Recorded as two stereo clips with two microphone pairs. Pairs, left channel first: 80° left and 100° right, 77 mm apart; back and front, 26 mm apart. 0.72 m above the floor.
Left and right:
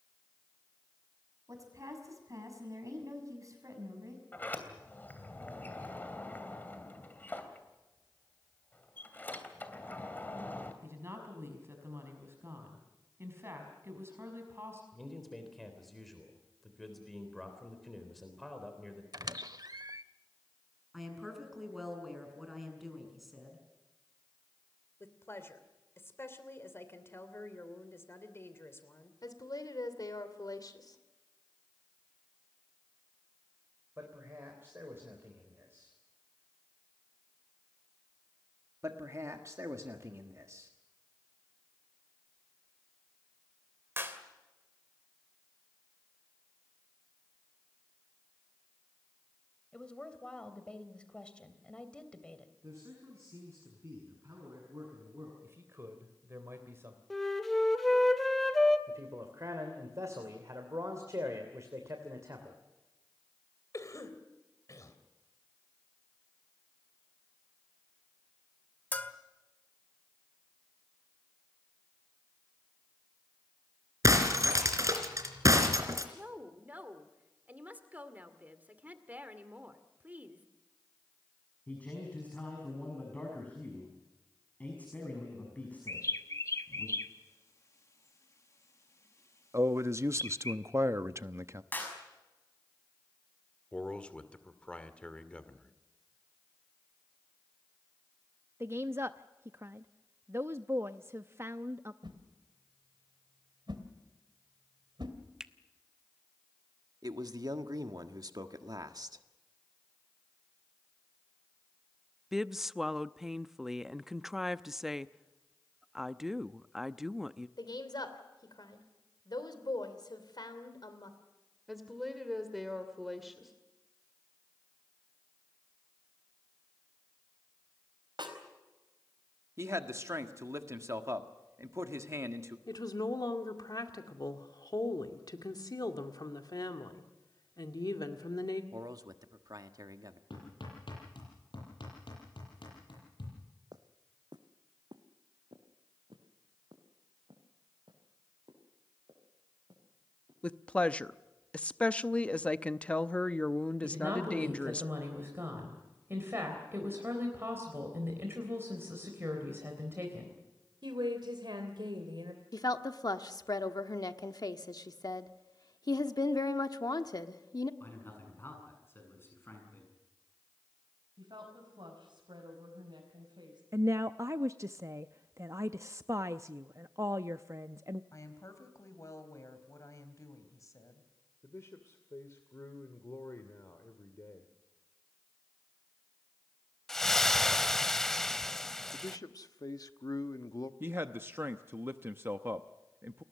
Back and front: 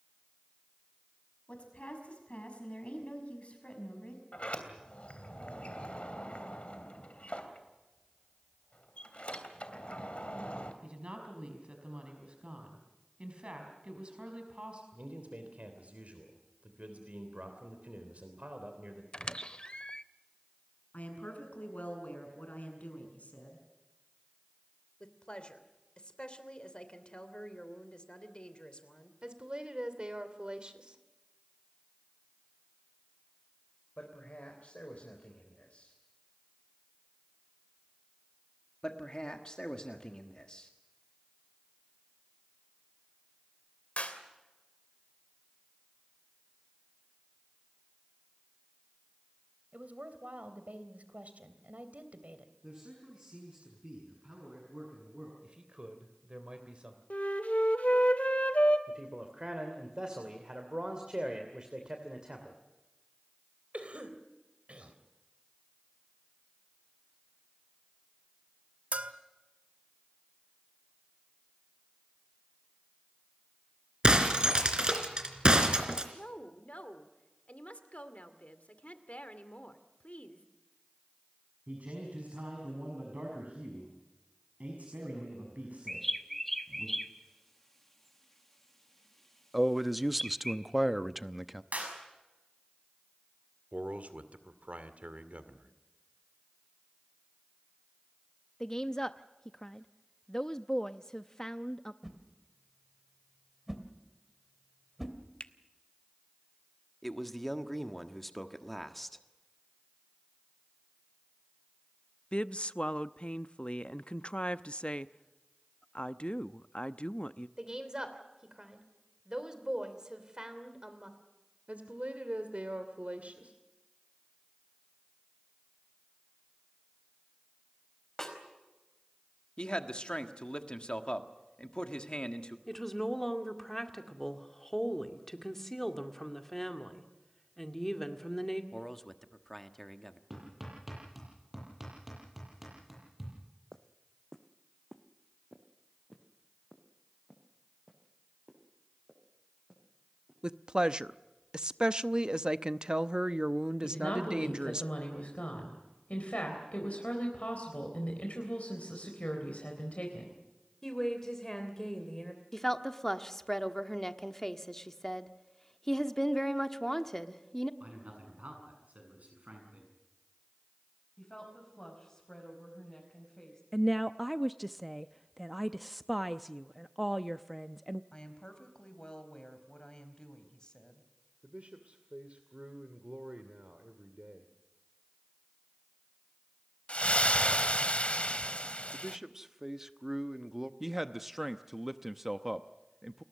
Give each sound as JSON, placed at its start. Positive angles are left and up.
{"t": 1.5, "sound": "a woman speaking", "azimuth_deg": -145, "distance_m": 6.5}
{"t": 4.3, "sound": "a sliding door", "azimuth_deg": 145, "distance_m": 3.0}
{"t": 10.8, "sound": "a woman speaking", "azimuth_deg": -45, "distance_m": 4.5}
{"t": 14.9, "sound": "a man speaking", "azimuth_deg": -10, "distance_m": 3.5}
{"t": 19.1, "sound": "a squeak", "azimuth_deg": -135, "distance_m": 0.9}
{"t": 20.9, "sound": "a woman speaking", "azimuth_deg": 170, "distance_m": 6.5}
{"t": 25.0, "sound": "a woman speaking", "azimuth_deg": 135, "distance_m": 3.0}
{"t": 29.2, "sound": "a woman speaking", "azimuth_deg": 50, "distance_m": 3.0}
{"t": 34.0, "sound": "a man speaking", "azimuth_deg": -160, "distance_m": 4.0}
{"t": 38.8, "sound": "a man speaking", "azimuth_deg": -140, "distance_m": 1.6}
{"t": 44.0, "sound": "a clap", "azimuth_deg": -160, "distance_m": 2.5}
{"t": 49.7, "sound": "a woman speaking", "azimuth_deg": 5, "distance_m": 3.0}
{"t": 52.6, "sound": "a man speaking", "azimuth_deg": -45, "distance_m": 6.5}
{"t": 55.4, "sound": "a man speaking", "azimuth_deg": -45, "distance_m": 2.5}
{"t": 57.1, "sound": "a flute", "azimuth_deg": 165, "distance_m": 1.9}
{"t": 58.9, "sound": "a man speaking", "azimuth_deg": -55, "distance_m": 2.5}
{"t": 63.7, "sound": "a cough", "azimuth_deg": 35, "distance_m": 3.5}
{"t": 68.9, "sound": "a bell", "azimuth_deg": 15, "distance_m": 1.6}
{"t": 74.0, "sound": "breaking glass", "azimuth_deg": -55, "distance_m": 3.0}
{"t": 76.2, "sound": "a woman speaking", "azimuth_deg": -170, "distance_m": 2.0}
{"t": 81.7, "sound": "a man speaking", "azimuth_deg": 10, "distance_m": 5.5}
{"t": 85.9, "sound": "a bird", "azimuth_deg": 100, "distance_m": 1.4}
{"t": 89.5, "sound": "a man speaking", "azimuth_deg": -80, "distance_m": 0.7}
{"t": 91.7, "sound": "a clap", "azimuth_deg": 15, "distance_m": 6.0}
{"t": 93.7, "sound": "a man speaking", "azimuth_deg": 5, "distance_m": 1.9}
{"t": 98.6, "sound": "a woman speaking", "azimuth_deg": -130, "distance_m": 0.6}
{"t": 102.0, "sound": "a whoosh", "azimuth_deg": -80, "distance_m": 2.5}
{"t": 105.4, "sound": "a finger snap", "azimuth_deg": 175, "distance_m": 1.0}
{"t": 107.0, "sound": "a man speaking", "azimuth_deg": -95, "distance_m": 1.4}
{"t": 112.3, "sound": "a woman speaking", "azimuth_deg": 175, "distance_m": 0.7}
{"t": 117.6, "sound": "a woman speaking", "azimuth_deg": 60, "distance_m": 3.0}
{"t": 121.7, "sound": "a woman speaking", "azimuth_deg": -10, "distance_m": 2.0}
{"t": 128.2, "sound": "a snare drum", "azimuth_deg": -110, "distance_m": 4.5}
{"t": 129.6, "sound": "a man speaking", "azimuth_deg": -145, "distance_m": 1.7}
{"t": 132.7, "sound": "a woman speaking", "azimuth_deg": 105, "distance_m": 2.0}
{"t": 138.7, "sound": "a man speaking", "azimuth_deg": -105, "distance_m": 1.4}
{"t": 140.3, "sound": "hammering", "azimuth_deg": 85, "distance_m": 9.5}
{"t": 143.7, "sound": "footsteps", "azimuth_deg": -120, "distance_m": 1.3}
{"t": 150.4, "sound": "a woman speaking", "azimuth_deg": 20, "distance_m": 0.6}
{"t": 153.8, "sound": "a woman speaking", "azimuth_deg": -160, "distance_m": 3.5}
{"t": 160.8, "sound": "a woman speaking", "azimuth_deg": -110, "distance_m": 2.5}
{"t": 162.5, "sound": "a woman speaking", "azimuth_deg": 105, "distance_m": 1.3}
{"t": 167.8, "sound": "a man speaking", "azimuth_deg": 20, "distance_m": 8.0}
{"t": 171.2, "sound": "a woman speaking", "azimuth_deg": -115, "distance_m": 5.5}
{"t": 173.7, "sound": "a woman speaking", "azimuth_deg": -90, "distance_m": 0.5}
{"t": 178.1, "sound": "a woman speaking", "azimuth_deg": 125, "distance_m": 3.5}
{"t": 181.4, "sound": "a man speaking", "azimuth_deg": 30, "distance_m": 1.9}
{"t": 186.9, "sound": "a splash", "azimuth_deg": 160, "distance_m": 0.9}
{"t": 188.9, "sound": "a man speaking", "azimuth_deg": 65, "distance_m": 1.1}
{"t": 190.8, "sound": "a man speaking", "azimuth_deg": -70, "distance_m": 0.7}